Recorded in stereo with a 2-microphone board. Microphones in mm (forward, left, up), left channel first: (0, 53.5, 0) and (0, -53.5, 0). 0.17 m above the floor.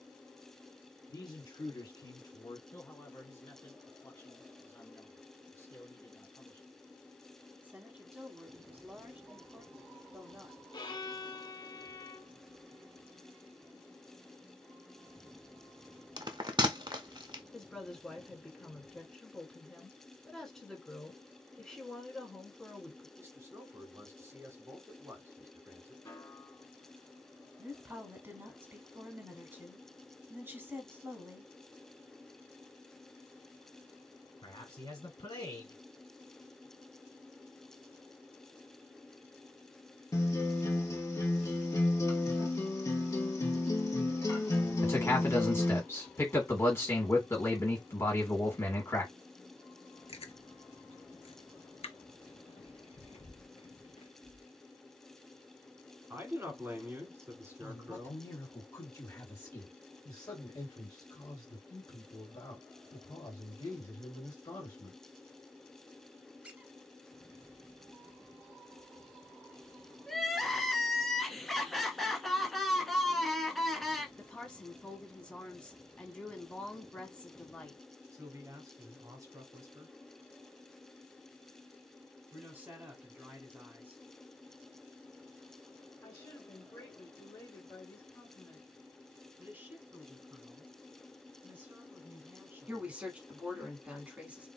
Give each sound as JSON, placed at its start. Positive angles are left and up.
{"t": 1.1, "sound": "a man speaking", "side_deg": 40, "distance_m": 2.5}
{"t": 2.7, "sound": "a man speaking", "side_deg": 25, "distance_m": 1.4}
{"t": 7.6, "sound": "a woman speaking", "side_deg": -15, "distance_m": 1.1}
{"t": 10.7, "sound": "a violin", "side_deg": 45, "distance_m": 0.6}
{"t": 16.2, "sound": "a bell", "side_deg": -45, "distance_m": 0.6}
{"t": 17.5, "sound": "a woman speaking", "side_deg": 5, "distance_m": 1.7}
{"t": 23.2, "sound": "a man speaking", "side_deg": -25, "distance_m": 1.5}
{"t": 26.1, "sound": "a snare drum", "side_deg": 25, "distance_m": 2.0}
{"t": 27.6, "sound": "a woman speaking", "side_deg": -20, "distance_m": 1.1}
{"t": 34.4, "sound": "a man speaking", "side_deg": 45, "distance_m": 1.7}
{"t": 40.1, "sound": "a guitar", "side_deg": 30, "distance_m": 1.2}
{"t": 44.8, "sound": "a man speaking", "side_deg": 25, "distance_m": 1.7}
{"t": 50.1, "sound": "chewing", "side_deg": 70, "distance_m": 0.8}
{"t": 56.1, "sound": "a man speaking", "side_deg": -25, "distance_m": 2.0}
{"t": 57.6, "sound": "a man speaking", "side_deg": 25, "distance_m": 2.0}
{"t": 60.0, "sound": "a man speaking", "side_deg": 30, "distance_m": 2.0}
{"t": 66.4, "sound": "a squeak", "side_deg": -15, "distance_m": 1.1}
{"t": 70.1, "sound": "crying", "side_deg": 0, "distance_m": 1.1}
{"t": 74.2, "sound": "a woman speaking", "side_deg": 10, "distance_m": 1.2}
{"t": 78.1, "sound": "a man speaking", "side_deg": -30, "distance_m": 1.2}
{"t": 82.3, "sound": "a man speaking", "side_deg": -20, "distance_m": 1.1}
{"t": 86.0, "sound": "a woman speaking", "side_deg": 30, "distance_m": 2.0}
{"t": 89.4, "sound": "a woman speaking", "side_deg": -20, "distance_m": 1.2}
{"t": 92.7, "sound": "a woman speaking", "side_deg": -15, "distance_m": 1.5}